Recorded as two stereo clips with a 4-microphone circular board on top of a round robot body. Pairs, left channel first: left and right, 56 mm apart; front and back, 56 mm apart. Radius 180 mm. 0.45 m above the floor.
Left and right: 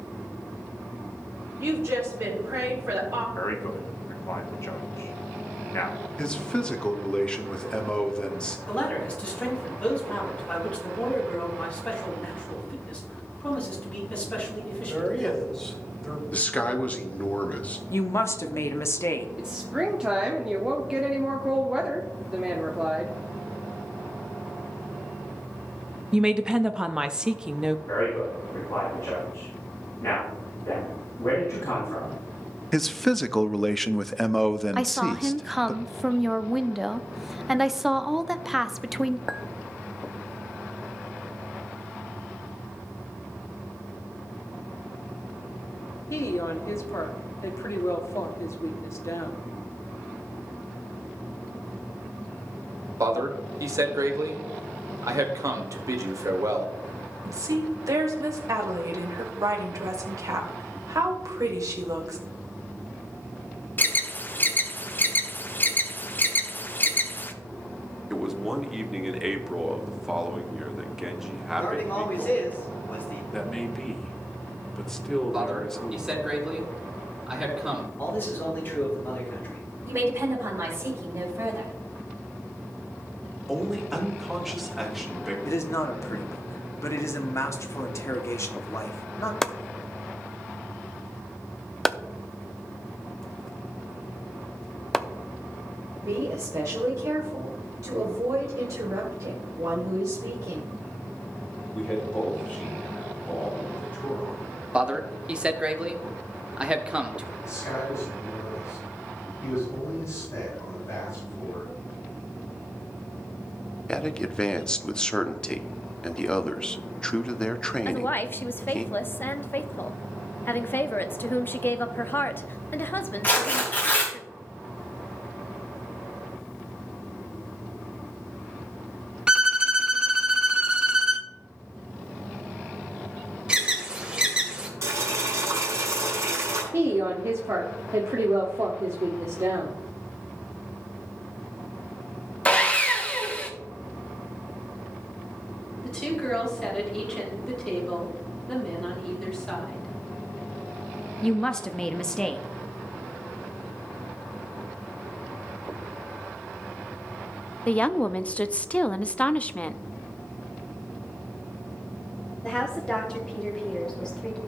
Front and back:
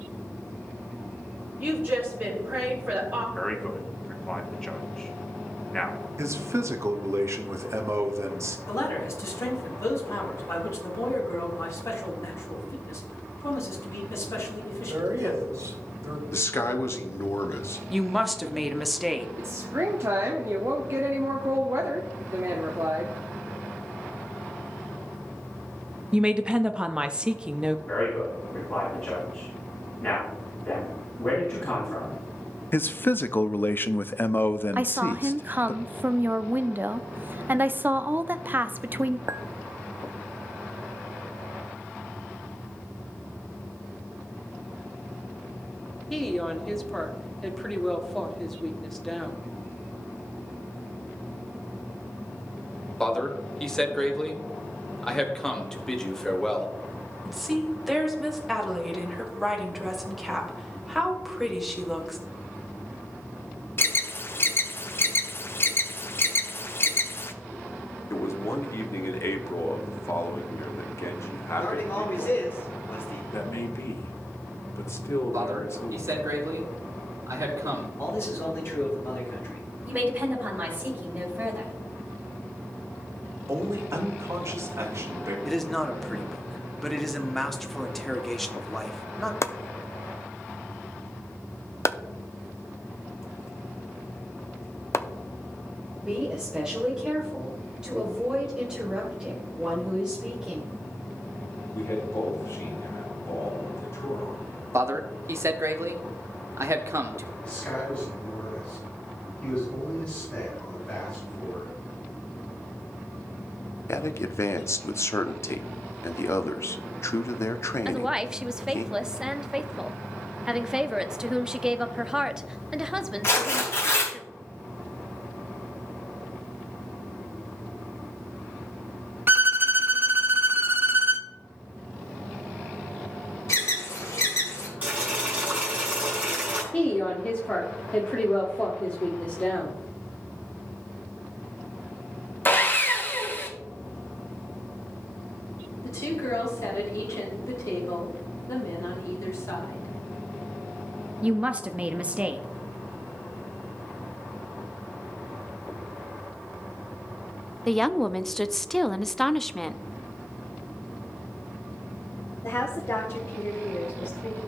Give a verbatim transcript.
You've just been praying for the op- Very good, replied the judge. Now, his physical relation with M O then... The latter is to strengthen those powers by which the boy or girl by special natural fitness promises to be especially efficient. There he is. The sky was enormous. You must have made a mistake. It's springtime and you won't get any more cold weather, the man replied. You may depend upon my seeking no... Very good, replied the judge. Now, then, where did you come from? His physical relation with M O then I ceased. I saw him come but... from your window, and I saw all that passed between... He, on his part, had pretty well fought his weakness down. Father, he said gravely, I have come to bid you farewell. See, there's Miss Adelaide in her riding dress and cap. How pretty she looks. It was one evening in April of the following year that Genji happened. Starting always is, was the... That may be, but still... Father, he said gravely, I have come. All this is only true of the mother country. You may depend upon my seeking no further. Only unconscious action. It is not a pretty book, but it is a masterful interrogation of life. Not... Be especially careful to avoid interrupting one who is speaking. We had both seen all of the tour. Father, he said gravely, I have come to... The sky was enormous. He was only a speck on the vast floor. Attic advanced with certainty, and the others, true to their training... As a wife, she was faithless came. and faithful, having favorites to whom she gave up her heart, and a husband to whom... He, on his part, had pretty well fought his weakness down. The two girls sat at each end of the table, the men on either side. You must have made a mistake. The young woman stood still in astonishment. The house of Doctor Peter Peters was three to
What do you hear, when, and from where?
1.6 s a woman speaking: 125° right, 4.5 m
3.4 s a man speaking: 80° left, 2 m
6.2 s a man speaking: 165° left, 1.6 m
8.7 s a man speaking: 25° left, 4.5 m
14.9 s a man speaking: 175° left, 2.5 m
16.3 s a man speaking: 30° left, 1.7 m
17.9 s a woman speaking: 90° left, 1.4 m
19.4 s a woman speaking: 160° right, 1.3 m
26.1 s a woman speaking: 140° right, 0.9 m
27.9 s a man speaking: 50° left, 5.5 m
32.7 s a man speaking: 10° left, 0.8 m
34.7 s a woman speaking: 170° right, 0.8 m
39.3 s a clink: 170° right, 0.6 m
46.1 s a woman speaking: 85° left, 1.8 m
53.0 s a man speaking: 80° right, 2.0 m
57.2 s a woman speaking: 90° right, 2.5 m
63.8 s an alarm: 40° left, 1.1 m
68.1 s a man speaking: 10° right, 1.7 m
71.6 s a man speaking: 40° left, 1.9 m
73.3 s a man speaking: 10° left, 2 m
75.3 s a man speaking: 165° right, 5 m
78.0 s a man speaking: 40° left, 3.5 m
79.8 s a woman speaking: 125° right, 4.5 m
83.5 s a man speaking: 175° right, 3 m
85.5 s a man speaking: 85° left, 1.8 m
89.4 s chopping: 10° left, 0.8 m
96.0 s a woman speaking: 105° right, 2.5 m
101.7 s a man speaking: 35° left, 4.5 m
104.7 s a man speaking: 155° right, 1.4 m
107.4 s a man speaking: 65° left, 5.5 m
113.9 s a man speaking: 20° left, 1.1 m
117.8 s a woman speaking: 110° left, 1.0 m
123.2 s tearing paper: 35° left, 3.5 m
129.3 s a violin: 155° right, 1.1 m
133.5 s an alarm: 15° right, 2.5 m
134.8 s boiling: 115° right, 5 m
136.7 s a woman speaking: 65° right, 1.5 m
142.4 s sawing: 35° left, 1.9 m
145.8 s a woman speaking: 15° left, 3 m
151.2 s a woman speaking: 155° left, 0.8 m
157.7 s a woman speaking: 80° left, 0.8 m
162.4 s a woman speaking: 20° left, 1.7 m